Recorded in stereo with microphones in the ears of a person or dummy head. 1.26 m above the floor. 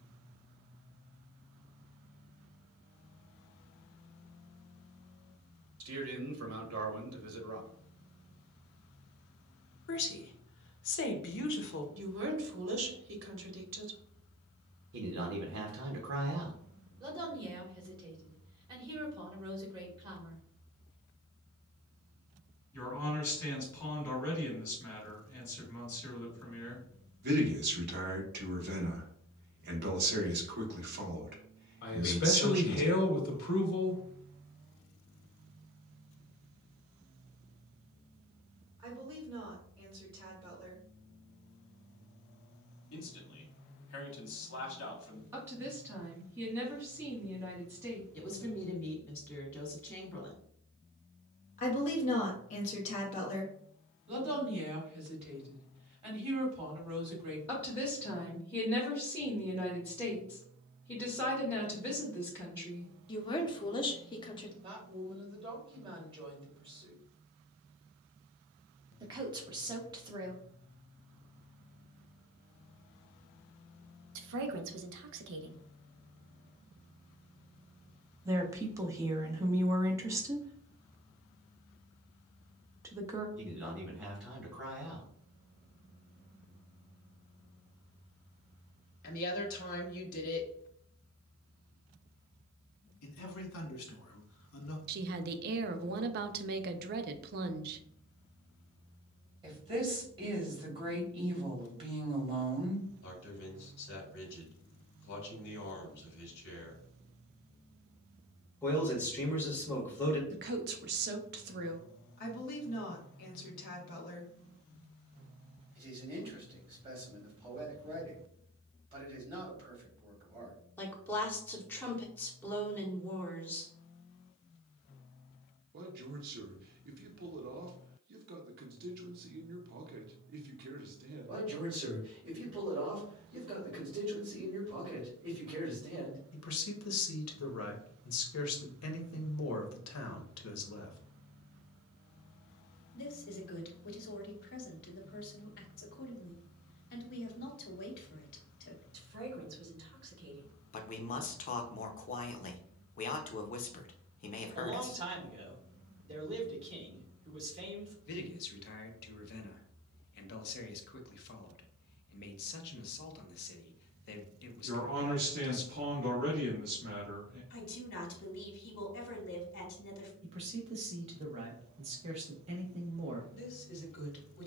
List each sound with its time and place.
5.8 s a man speaking: 85° right, 1.1 m
9.9 s a woman speaking: 65° left (ahead or behind), 0.7 m
12.0 s a woman speaking: 65° right (ahead or behind), 1.1 m
14.9 s a man speaking: 70° right (ahead or behind), 0.8 m
17.0 s a woman speaking: 25° right (ahead or behind), 1.5 m
22.7 s a man speaking: 15° left (ahead or behind), 1.9 m
27.2 s a man speaking: 60° right (ahead or behind), 1.4 m
31.8 s a man speaking: 55° left (ahead or behind), 1.5 m
38.8 s a woman speaking: 25° right (ahead or behind), 1.4 m
42.9 s a man speaking: 75° left (ahead or behind), 1.5 m
45.3 s a woman speaking: 15° right (ahead or behind), 1.5 m
48.1 s a woman speaking: 15° left (ahead or behind), 1.7 m
51.6 s a woman speaking: 40° left (ahead or behind), 0.8 m
54.1 s a woman speaking: 30° right (ahead or behind), 2 m
57.5 s a woman speaking: 15° left (ahead or behind), 1.2 m
63.1 s a woman speaking: 25° left (ahead or behind), 0.6 m
64.6 s a woman speaking: 30° right (ahead or behind), 1.8 m
69.0 s a woman speaking: 25° right (ahead or behind), 0.9 m
74.2 s a woman speaking: 70° right (ahead or behind), 0.6 m
78.2 s a woman speaking: 15° right (ahead or behind), 0.5 m
83.4 s a man speaking: 15° right (ahead or behind), 1.7 m
89.0 s a woman speaking: 50° left (ahead or behind), 1.3 m
93.0 s a man speaking: 80° left, 1.3 m
94.9 s a woman speaking: 50° right (ahead or behind), 0.5 m
99.4 s a woman speaking: 25° right (ahead or behind), 1.8 m
103.0 s a man speaking: 60° left (ahead or behind), 1.8 m
108.6 s a man speaking: 15° left (ahead or behind), 1.2 m
110.3 s a woman speaking: 50° right (ahead or behind), 0.7 m
112.2 s a woman speaking: 55° left (ahead or behind), 1.0 m
115.8 s a man speaking: 30° right (ahead or behind), 2 m
120.8 s a woman speaking: 10° left (ahead or behind), 1.0 m
125.7 s a man speaking: 50° right (ahead or behind), 0.6 m
131.3 s a man speaking: 30° right (ahead or behind), 1.9 m
136.3 s a man speaking: 90° left, 1.0 m
142.9 s a woman speaking: 55° left (ahead or behind), 1.4 m
148.9 s a woman speaking: 70° right (ahead or behind), 1.5 m
150.7 s a man speaking: 45° left (ahead or behind), 0.6 m
154.6 s a man speaking: 35° right (ahead or behind), 1.6 m
158.1 s a man speaking: 55° left (ahead or behind), 0.8 m
164.6 s a man speaking: 55° right (ahead or behind), 1.4 m
167.5 s a woman speaking: 65° left (ahead or behind), 1.8 m
170.2 s a man speaking: 35° right (ahead or behind), 0.8 m
173.3 s a woman speaking: 65° left (ahead or behind), 1.7 m